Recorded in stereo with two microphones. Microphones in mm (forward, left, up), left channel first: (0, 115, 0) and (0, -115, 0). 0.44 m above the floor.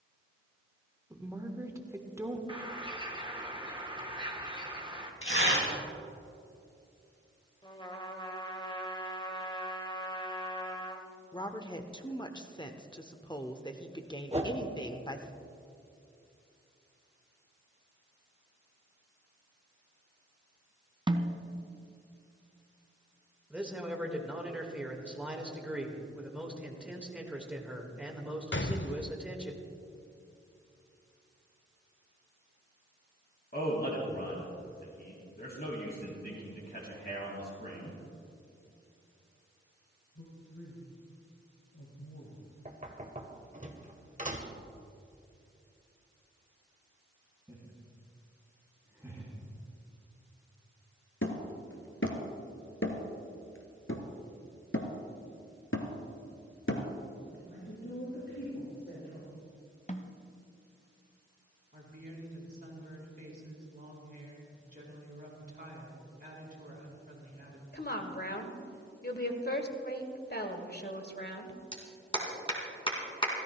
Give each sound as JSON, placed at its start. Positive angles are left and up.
{"t": 1.1, "sound": "a woman speaking", "side_deg": -10, "distance_m": 1.4}
{"t": 2.5, "sound": "a bird", "side_deg": -20, "distance_m": 1.4}
{"t": 5.2, "sound": "tearing paper", "side_deg": 65, "distance_m": 2.5}
{"t": 7.6, "sound": "a trumpet", "side_deg": 20, "distance_m": 1.5}
{"t": 11.3, "sound": "a woman speaking", "side_deg": 20, "distance_m": 0.8}
{"t": 14.3, "sound": "a whoosh", "side_deg": -25, "distance_m": 1.3}
{"t": 21.1, "sound": "a snare drum", "side_deg": -20, "distance_m": 0.9}
{"t": 23.5, "sound": "a man speaking", "side_deg": -5, "distance_m": 1.8}
{"t": 28.5, "sound": "a gunshot", "side_deg": 55, "distance_m": 0.6}
{"t": 33.5, "sound": "a man speaking", "side_deg": 45, "distance_m": 3.0}
{"t": 40.1, "sound": "a man speaking", "side_deg": 65, "distance_m": 2.5}
{"t": 42.6, "sound": "knocking", "side_deg": -35, "distance_m": 1.3}
{"t": 47.5, "sound": "laughter", "side_deg": -10, "distance_m": 3.5}
{"t": 51.2, "sound": "hammering", "side_deg": 65, "distance_m": 1.7}
{"t": 57.2, "sound": "a woman speaking", "side_deg": 55, "distance_m": 5.5}
{"t": 59.9, "sound": "a snare drum", "side_deg": 35, "distance_m": 1.0}
{"t": 61.7, "sound": "a woman speaking", "side_deg": -35, "distance_m": 4.5}
{"t": 67.7, "sound": "a woman speaking", "side_deg": 45, "distance_m": 1.5}
{"t": 71.7, "sound": "a clap", "side_deg": 20, "distance_m": 3.0}